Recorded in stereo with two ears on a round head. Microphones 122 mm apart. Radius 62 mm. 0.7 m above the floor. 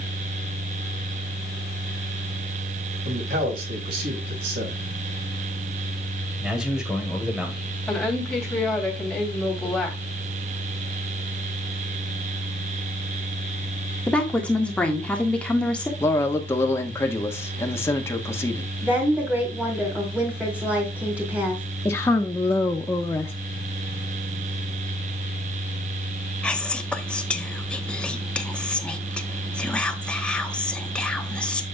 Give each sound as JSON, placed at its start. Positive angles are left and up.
{"t": 3.0, "sound": "a man speaking", "side_deg": -80, "distance_m": 4.0}
{"t": 6.4, "sound": "a man speaking", "side_deg": -5, "distance_m": 3.0}
{"t": 7.9, "sound": "a woman speaking", "side_deg": 5, "distance_m": 3.0}
{"t": 14.1, "sound": "a woman speaking", "side_deg": 10, "distance_m": 1.5}
{"t": 16.0, "sound": "a man speaking", "side_deg": 20, "distance_m": 1.2}
{"t": 18.8, "sound": "a woman speaking", "side_deg": -10, "distance_m": 4.0}
{"t": 21.9, "sound": "a woman speaking", "side_deg": 15, "distance_m": 0.8}
{"t": 26.4, "sound": "whispering", "side_deg": 10, "distance_m": 1.0}